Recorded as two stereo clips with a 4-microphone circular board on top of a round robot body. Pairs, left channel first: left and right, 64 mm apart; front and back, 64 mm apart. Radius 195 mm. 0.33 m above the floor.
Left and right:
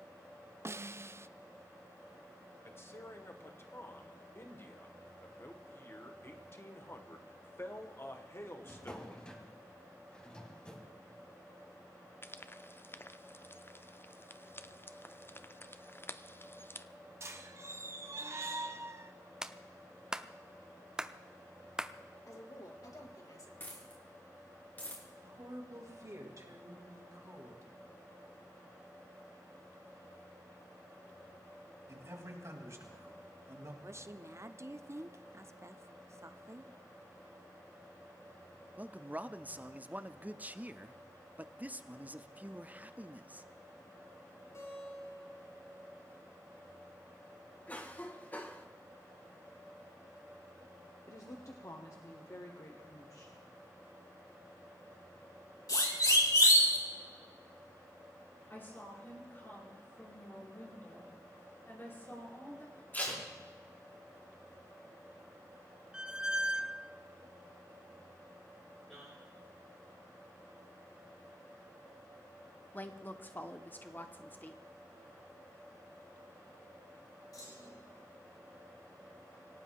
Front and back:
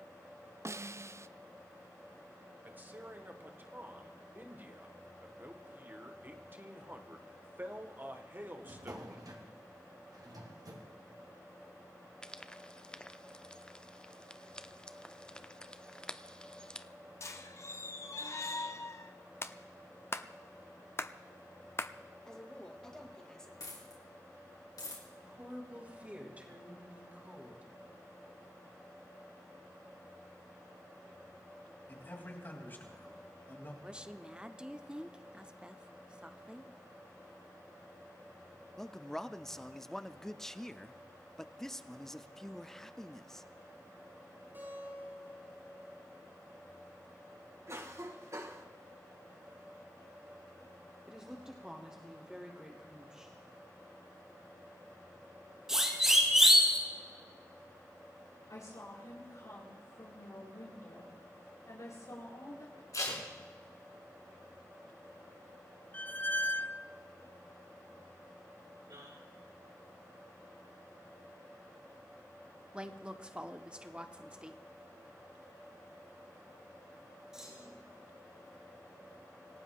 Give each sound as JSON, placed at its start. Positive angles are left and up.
{"t": 0.7, "sound": "a snare drum", "azimuth_deg": -135, "distance_m": 0.5}
{"t": 2.6, "sound": "a man speaking", "azimuth_deg": 130, "distance_m": 2.0}
{"t": 8.6, "sound": "a drawer", "azimuth_deg": 165, "distance_m": 2.0}
{"t": 12.2, "sound": "frying", "azimuth_deg": 70, "distance_m": 0.9}
{"t": 17.2, "sound": "a squeak", "azimuth_deg": -45, "distance_m": 0.9}
{"t": 19.4, "sound": "a clap", "azimuth_deg": -15, "distance_m": 1.0}
{"t": 22.3, "sound": "a woman speaking", "azimuth_deg": 80, "distance_m": 3.0}
{"t": 23.6, "sound": "a dropped coin", "azimuth_deg": 30, "distance_m": 3.0}
{"t": 25.2, "sound": "a woman speaking", "azimuth_deg": -115, "distance_m": 3.0}
{"t": 31.9, "sound": "a man speaking", "azimuth_deg": -55, "distance_m": 3.5}
{"t": 33.8, "sound": "a woman speaking", "azimuth_deg": -110, "distance_m": 1.1}
{"t": 38.8, "sound": "a man speaking", "azimuth_deg": -75, "distance_m": 1.0}
{"t": 44.5, "sound": "a guitar", "azimuth_deg": 125, "distance_m": 7.5}
{"t": 47.7, "sound": "a cough", "azimuth_deg": 150, "distance_m": 2.5}
{"t": 51.1, "sound": "a woman speaking", "azimuth_deg": 105, "distance_m": 1.8}
{"t": 55.7, "sound": "a siren", "azimuth_deg": 100, "distance_m": 3.5}
{"t": 58.5, "sound": "a woman speaking", "azimuth_deg": 35, "distance_m": 8.0}
{"t": 62.9, "sound": "tape being pulled", "azimuth_deg": 30, "distance_m": 6.0}
{"t": 65.9, "sound": "a squeak", "azimuth_deg": -30, "distance_m": 0.8}
{"t": 68.9, "sound": "a man speaking", "azimuth_deg": 175, "distance_m": 7.5}
{"t": 72.7, "sound": "a woman speaking", "azimuth_deg": 120, "distance_m": 1.6}
{"t": 77.3, "sound": "a clunk", "azimuth_deg": 100, "distance_m": 8.5}